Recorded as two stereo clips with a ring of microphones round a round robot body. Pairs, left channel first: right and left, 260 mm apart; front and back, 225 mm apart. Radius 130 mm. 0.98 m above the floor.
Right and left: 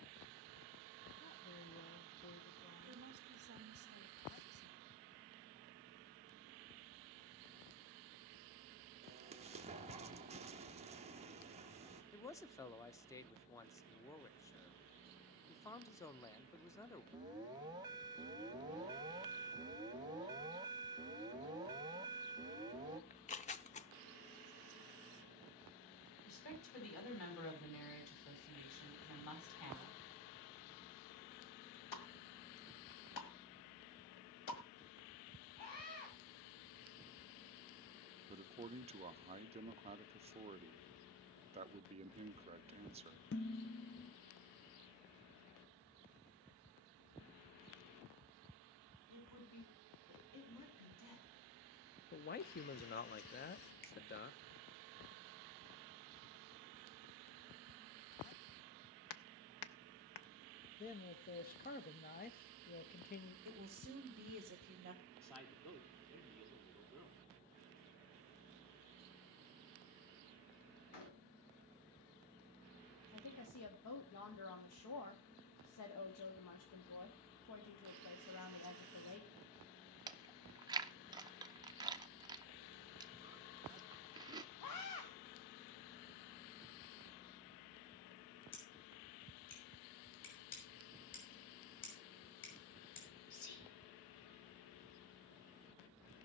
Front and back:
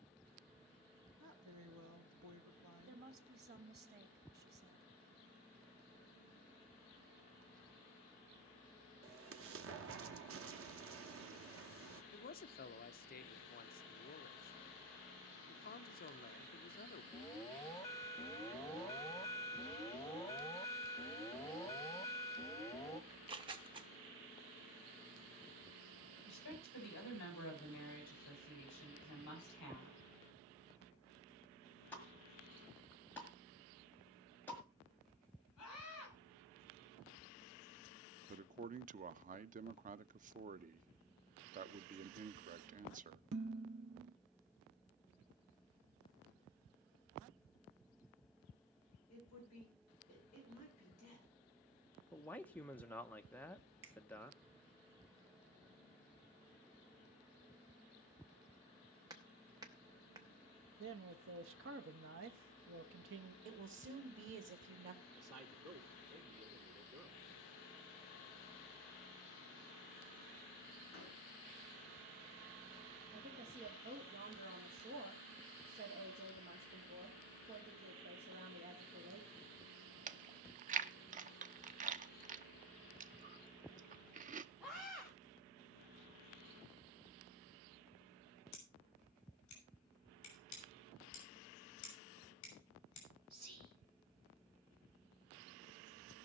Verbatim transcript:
Not very well, Boy replied. There must be some mistake, she said. There was a fellow I stayed with once in Warwickshire. He farmed his own land, but was not open to me. Respect for the other member of the marriage association is a must-have. But according to a high democratic authority, that would be an incorrect answer. It would be... it would be death. But white humans are not like that, said Doc. Then with this carving knife, we'll continue... It will soon be as if you never... Beside the boat, there kneeled a little girl. I think I see a boat yonder on the shore, said O J the Munchkin boy, pointing to a place around the edge of the lake. See.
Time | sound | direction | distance
1.2 | a woman speaking | 150° right | 1.7 m
2.9 | a woman speaking | 140° left | 1.8 m
9.0 | an explosion | 155° left | 0.9 m
12.1 | a man speaking | 15° right | 0.5 m
17.1 | an alarm | 50° left | 1.2 m
23.1 | tearing paper | 130° right | 0.6 m
26.2 | a woman speaking | 50° right | 5.5 m
31.9 | a pop | 85° right | 1.9 m
35.6 | a scream | 40° right | 8 m
38.3 | a man speaking | 145° left | 0.5 m
43.3 | dishes clattering | 140° right | 0.7 m
49.1 | a woman speaking | 65° right | 7 m
52.1 | a man speaking | 80° right | 0.5 m
53.8 | a finger snap | 145° right | 1.4 m
59.1 | hammering | 105° right | 0.8 m
60.8 | a man speaking | 145° right | 1.1 m
63.5 | a woman speaking | 145° left | 1.7 m
65.0 | a man speaking | 175° right | 2.5 m
70.9 | a door slam | 80° right | 6.5 m
73.1 | a woman speaking | 120° right | 1.4 m
80.1 | chewing | 155° left | 0.6 m
84.6 | a scream | 95° right | 2.0 m
88.5 | scissors | 45° right | 6 m
93.3 | whispering | 110° right | 3 m